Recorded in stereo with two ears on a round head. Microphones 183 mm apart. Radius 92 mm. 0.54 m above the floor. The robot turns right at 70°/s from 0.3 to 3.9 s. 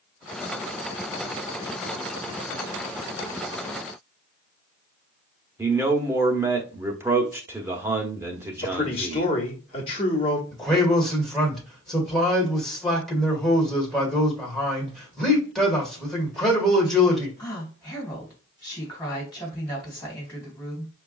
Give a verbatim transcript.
He no more meant reproach to the Hun than to John. A pretty G. story, a true rope. The Quabos in front, supplied with slack in their hoses by those behind, leaped at us with incredible agility. Ah, Harold, she cried, jumping up as I entered the room.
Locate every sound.
5.6 s a man speaking: 10° right (ahead or behind), 0.8 m
8.6 s a man speaking: 30° left (ahead or behind), 1.3 m
10.5 s a man speaking: centre (ahead or behind), 1.7 m
17.4 s a woman speaking: 5° left (ahead or behind), 1.8 m